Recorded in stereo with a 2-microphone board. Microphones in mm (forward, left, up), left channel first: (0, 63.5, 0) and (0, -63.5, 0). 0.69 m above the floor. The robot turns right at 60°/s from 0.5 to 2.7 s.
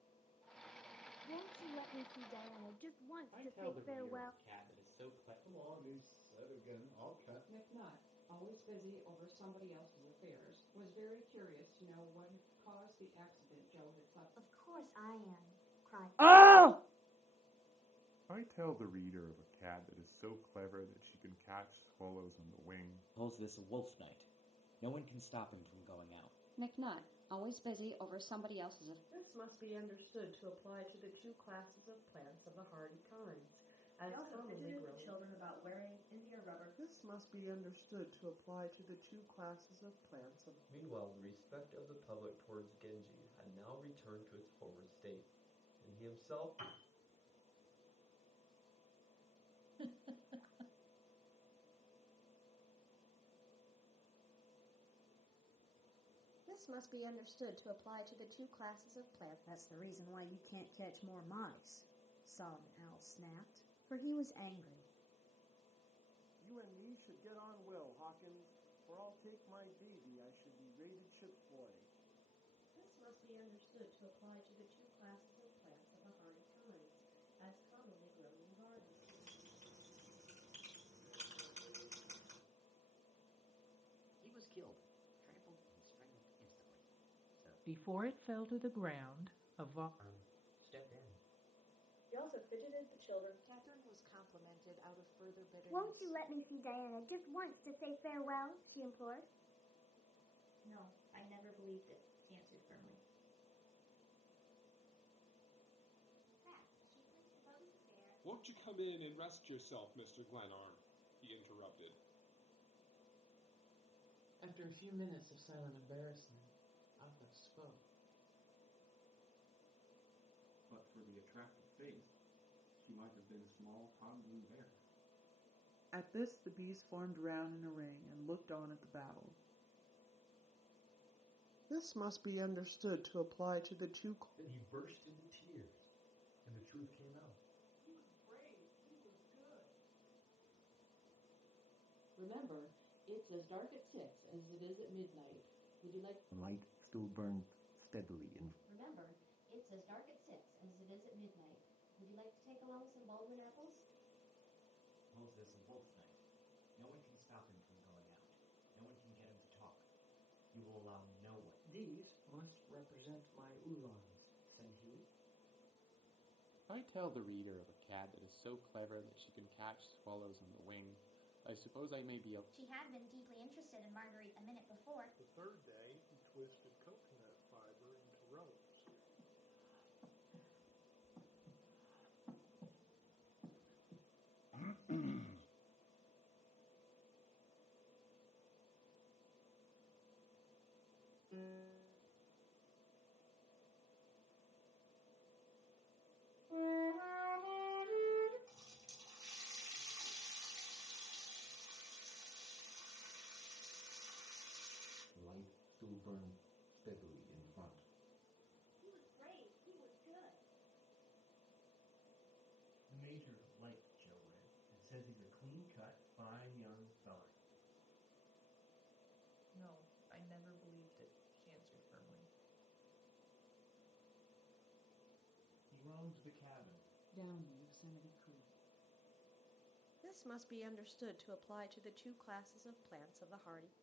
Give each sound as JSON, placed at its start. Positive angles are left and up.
{"t": 1.3, "sound": "a woman speaking", "azimuth_deg": 75, "distance_m": 0.8}
{"t": 3.3, "sound": "a man speaking", "side_deg": -60, "distance_m": 2.5}
{"t": 5.5, "sound": "a man speaking", "side_deg": -75, "distance_m": 2.5}
{"t": 7.5, "sound": "a woman speaking", "side_deg": -55, "distance_m": 2.5}
{"t": 14.4, "sound": "a woman speaking", "side_deg": 0, "distance_m": 2.0}
{"t": 16.2, "sound": "a scream", "side_deg": -15, "distance_m": 0.6}
{"t": 18.3, "sound": "a man speaking", "side_deg": -20, "distance_m": 0.8}
{"t": 23.2, "sound": "a man speaking", "side_deg": 50, "distance_m": 1.0}
{"t": 26.6, "sound": "a woman speaking", "side_deg": -35, "distance_m": 0.9}
{"t": 29.1, "sound": "a woman speaking", "side_deg": -15, "distance_m": 2.5}
{"t": 34.1, "sound": "a woman speaking", "side_deg": -75, "distance_m": 6.0}
{"t": 36.8, "sound": "a woman speaking", "side_deg": -25, "distance_m": 1.2}
{"t": 40.7, "sound": "a man speaking", "side_deg": -5, "distance_m": 3.0}
{"t": 46.6, "sound": "a piano", "side_deg": -80, "distance_m": 5.5}
{"t": 49.8, "sound": "a giggle", "side_deg": -40, "distance_m": 0.8}
{"t": 56.5, "sound": "a woman speaking", "side_deg": -30, "distance_m": 1.3}
{"t": 59.5, "sound": "a woman speaking", "side_deg": 25, "distance_m": 1.0}
{"t": 66.4, "sound": "a man speaking", "side_deg": -20, "distance_m": 1.0}
{"t": 72.8, "sound": "a woman speaking", "side_deg": -75, "distance_m": 3.5}
{"t": 78.8, "sound": "writing", "side_deg": -65, "distance_m": 6.0}
{"t": 84.2, "sound": "a man speaking", "side_deg": -10, "distance_m": 1.9}
{"t": 87.7, "sound": "a woman speaking", "side_deg": -10, "distance_m": 0.8}
{"t": 90.0, "sound": "a man speaking", "side_deg": -15, "distance_m": 3.5}
{"t": 92.1, "sound": "a woman speaking", "side_deg": 70, "distance_m": 2.5}
{"t": 93.4, "sound": "a woman speaking", "side_deg": -30, "distance_m": 1.8}
{"t": 95.7, "sound": "a woman speaking", "side_deg": 15, "distance_m": 1.3}
{"t": 100.6, "sound": "a woman speaking", "side_deg": -70, "distance_m": 6.0}
{"t": 106.2, "sound": "a woman speaking", "side_deg": -25, "distance_m": 5.0}
{"t": 108.2, "sound": "a man speaking", "side_deg": 55, "distance_m": 1.3}
{"t": 114.4, "sound": "a woman speaking", "side_deg": -35, "distance_m": 3.0}
{"t": 120.7, "sound": "a man speaking", "side_deg": -70, "distance_m": 5.5}
{"t": 125.9, "sound": "a woman speaking", "side_deg": -25, "distance_m": 0.8}
{"t": 131.7, "sound": "a woman speaking", "side_deg": -30, "distance_m": 0.7}
{"t": 134.4, "sound": "a man speaking", "side_deg": -75, "distance_m": 6.0}
{"t": 137.8, "sound": "a woman speaking", "side_deg": -75, "distance_m": 4.0}
{"t": 142.2, "sound": "a woman speaking", "side_deg": -50, "distance_m": 1.6}
{"t": 146.3, "sound": "a man speaking", "side_deg": -20, "distance_m": 1.1}
{"t": 148.7, "sound": "a woman speaking", "side_deg": -65, "distance_m": 5.0}
{"t": 155.1, "sound": "a man speaking", "side_deg": -80, "distance_m": 4.5}
{"t": 161.6, "sound": "a man speaking", "side_deg": -15, "distance_m": 2.5}
{"t": 166.7, "sound": "a man speaking", "side_deg": -45, "distance_m": 0.8}
{"t": 172.5, "sound": "a woman speaking", "side_deg": 0, "distance_m": 2.5}
{"t": 175.2, "sound": "a man speaking", "side_deg": -30, "distance_m": 1.8}
{"t": 178.9, "sound": "breathing", "side_deg": -10, "distance_m": 1.8}
{"t": 184.5, "sound": "throat clearing", "side_deg": 65, "distance_m": 0.5}
{"t": 191.3, "sound": "a piano", "side_deg": -45, "distance_m": 4.5}
{"t": 196.5, "sound": "a flute", "side_deg": -40, "distance_m": 2.5}
{"t": 198.5, "sound": "a running tap", "side_deg": -30, "distance_m": 3.0}
{"t": 205.2, "sound": "a man speaking", "side_deg": -45, "distance_m": 3.0}
{"t": 208.8, "sound": "a woman speaking", "side_deg": -65, "distance_m": 2.0}
{"t": 212.9, "sound": "a man speaking", "side_deg": -65, "distance_m": 6.0}
{"t": 219.5, "sound": "a woman speaking", "side_deg": 0, "distance_m": 3.0}
{"t": 225.7, "sound": "a man speaking", "side_deg": -45, "distance_m": 4.5}
{"t": 227.1, "sound": "a woman speaking", "side_deg": 35, "distance_m": 1.3}
{"t": 230.0, "sound": "a woman speaking", "side_deg": 0, "distance_m": 0.9}